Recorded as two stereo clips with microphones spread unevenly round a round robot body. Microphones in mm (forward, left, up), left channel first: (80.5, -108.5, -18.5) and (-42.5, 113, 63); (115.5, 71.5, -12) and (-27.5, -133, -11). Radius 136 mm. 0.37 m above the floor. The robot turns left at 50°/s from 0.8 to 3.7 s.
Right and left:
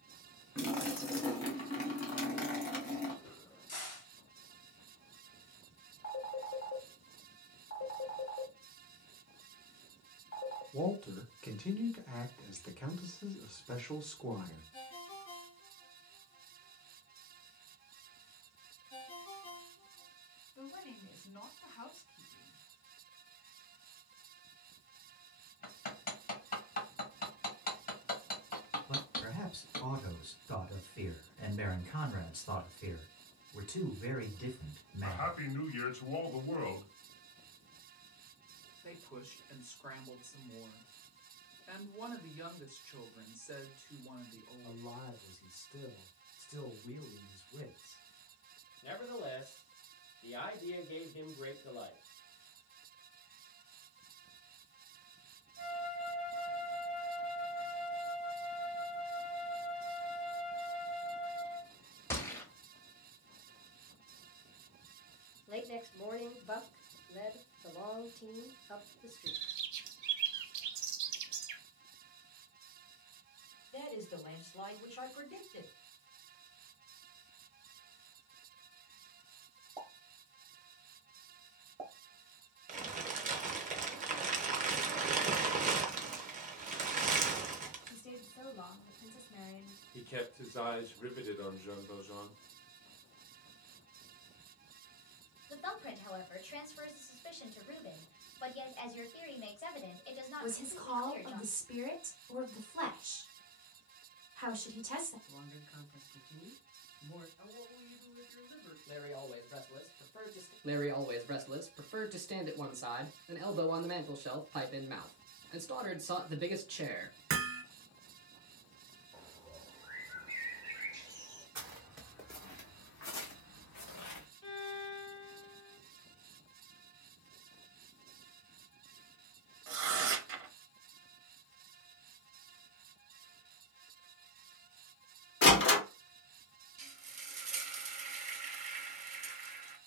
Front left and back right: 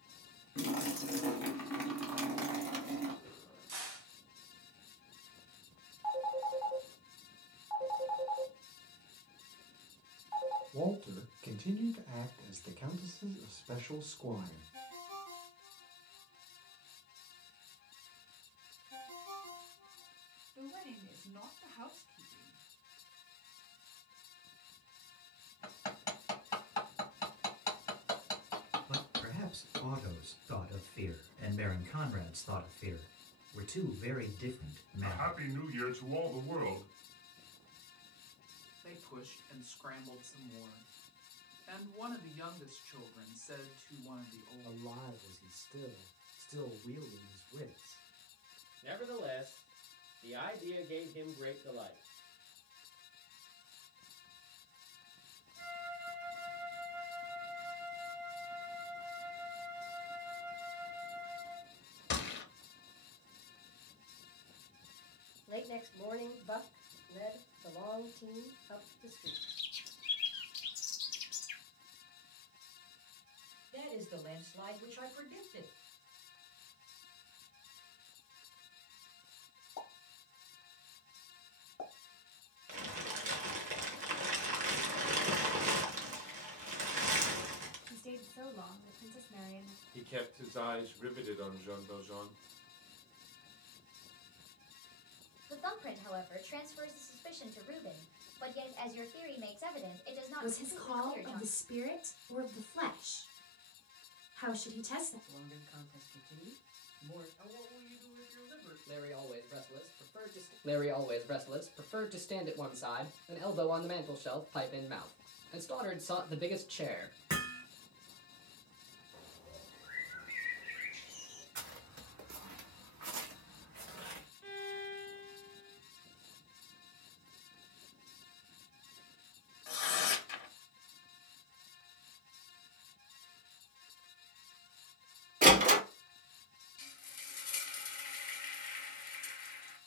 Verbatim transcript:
Walter continued to act as the Countess's especial squire. The wedding is not the housekeeping. But perhaps Otto's thought of fear and Baron Conrad's thought of fear were two very different men. A happy new year to all the world. They pushed and scrambled some more. And one of the youngest children said to one of the old... Alive was he still, still wielding his wits. Nevertheless, the idea gave him great delight. Late next morning, Buck led the long team up the street. That is the landslide which I predicted. He stayed so long that Princess Marian... He kept his eyes riveted on Jean Valjean. The thumbprint, however, transfers the suspicion to Reuben, but yet, as your theory makes evident, it does not... Was his call of the spirit or of the flesh? How should he test that? Longer conference continued. More. And what will you do with your liver? Larry, always restless, preferred to st- Larry, always restless, preferred to stand at one side, an elbow on the mantel shelf, pipe in mouth. And Stoddard sought the biggest chair.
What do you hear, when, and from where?
0.6 s a splash: 25° left, 1.7 m; by 3.1 s 90° right, 1.7 m
3.2 s a crack: 75° right, 1.3 m; by 4.1 s 100° right, 1.3 m
6.0 s a phone ringing: 50° right, 1.7 m
10.7 s a man speaking: 90° right, 0.8 m
14.7 s a ringtone: 85° right, 2 m
20.6 s a woman speaking: 75° right, 1.8 m
25.6 s hammering: 20° right, 1.4 m
28.9 s a man speaking: 95° right, 2.5 m
35.0 s a man speaking: 100° right, 1.8 m
38.8 s a woman speaking: 40° right, 1.5 m
44.6 s a man speaking: 55° right, 1.1 m
48.8 s a man speaking: 85° right, 1.0 m
55.6 s a flute: 30° right, 2.5 m
62.1 s a gunshot: 10° left, 0.6 m
65.5 s a woman speaking: 5° right, 1.0 m
69.3 s a bird: 95° left, 0.6 m
73.7 s a man speaking: 100° right, 1.6 m
79.8 s a pop: 50° left, 0.7 m
82.7 s crumpling: 170° right, 0.7 m
87.9 s a woman speaking: 30° right, 2.0 m
89.9 s a man speaking: 45° right, 0.8 m
95.5 s a woman speaking: 20° right, 1.5 m
100.4 s a woman speaking: 55° left, 1.3 m
105.3 s a man speaking: 55° right, 1.8 m
107.4 s a woman speaking: 45° right, 2 m
108.9 s a man speaking: 55° right, 1.1 m
110.6 s a man speaking: 145° left, 0.8 m
117.3 s hammering: 165° left, 0.5 m
119.1 s a bird: 25° left, 1.0 m
121.5 s footsteps: 175° right, 1.1 m; by 124.2 s 80° right, 1.5 m
124.4 s a violin: 25° right, 0.8 m
129.7 s tearing paper: 70° left, 0.6 m
135.4 s a door slam: 70° right, 1.5 m
136.8 s frying: 45° left, 0.7 m